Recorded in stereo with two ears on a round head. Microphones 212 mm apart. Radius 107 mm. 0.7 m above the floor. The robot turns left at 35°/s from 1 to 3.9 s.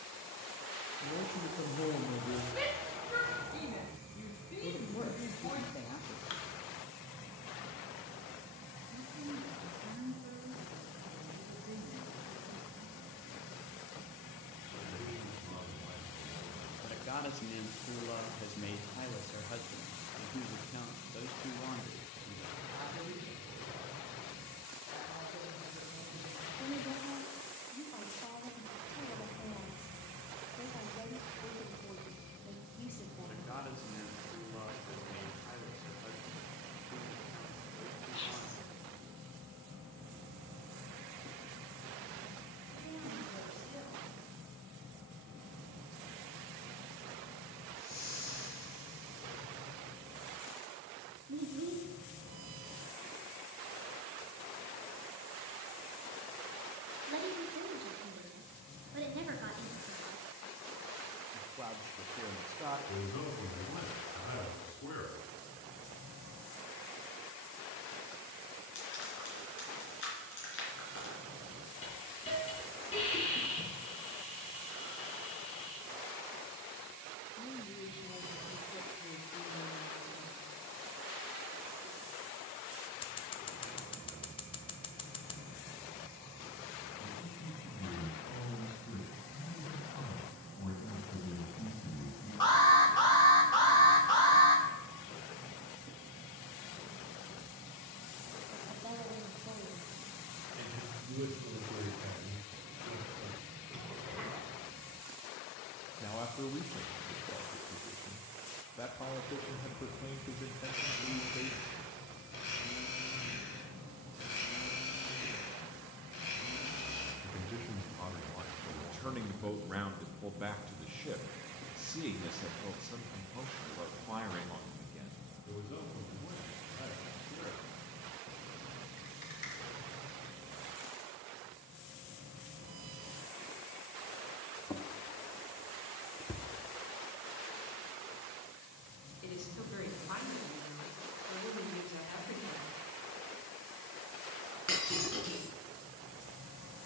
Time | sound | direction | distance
1.0 | a man speaking | 130° left | 0.6 m
2.5 | a shout | 5° right (ahead or behind) | 0.8 m
4.6 | a man speaking | 20° left (ahead or behind) | 0.6 m
6.3 | dishes clattering | 60° left (ahead or behind) | 1.0 m
8.9 | a woman speaking | 45° right (ahead or behind) | 1.2 m
14.7 | a man speaking | 40° left (ahead or behind) | 5 m
16.8 | a man speaking | 30° left (ahead or behind) | 0.7 m
22.6 | a man speaking | 35° left (ahead or behind) | 4 m
26.6 | a woman speaking | 10° left (ahead or behind) | 1.2 m
33.2 | a man speaking | 5° left (ahead or behind) | 1.4 m
38.1 | whispering | 50° left (ahead or behind) | 1.2 m
42.7 | a woman speaking | 65° left (ahead or behind) | 3 m
47.8 | a whoosh | 55° left (ahead or behind) | 3 m
51.3 | a child speaking | 55° right (ahead or behind) | 0.9 m
57.1 | a woman speaking | 45° right (ahead or behind) | 1.3 m
61.3 | a man speaking | 15° right (ahead or behind) | 0.8 m
62.9 | a man speaking | 65° left (ahead or behind) | 2 m
68.8 | frying | 50° left (ahead or behind) | 3 m
71.8 | a hiss | 25° left (ahead or behind) | 4 m
77.4 | a woman speaking | 20° left (ahead or behind) | 0.9 m
83.0 | scissors | 20° left (ahead or behind) | 0.6 m
87.0 | a man speaking | 60° left (ahead or behind) | 3.5 m
92.4 | an alarm | 20° left (ahead or behind) | 1.7 m
98.5 | a woman speaking | 20° right (ahead or behind) | 0.9 m
100.6 | a man speaking | 40° right (ahead or behind) | 1.4 m
103.7 | a cough | 5° right (ahead or behind) | 2 m
106.0 | a man speaking | 10° left (ahead or behind) | 0.6 m
110.6 | a blender | 45° left (ahead or behind) | 1.8 m
117.2 | a man speaking | 5° left (ahead or behind) | 0.6 m
118.7 | a man speaking | 5° right (ahead or behind) | 0.7 m
125.5 | a man speaking | 25° left (ahead or behind) | 1.2 m
129.0 | a rattle | 35° left (ahead or behind) | 2 m
134.7 | a drawer | 15° left (ahead or behind) | 0.6 m
139.2 | a woman speaking | 65° left (ahead or behind) | 1.9 m
144.7 | breaking glass | 10° left (ahead or behind) | 4.5 m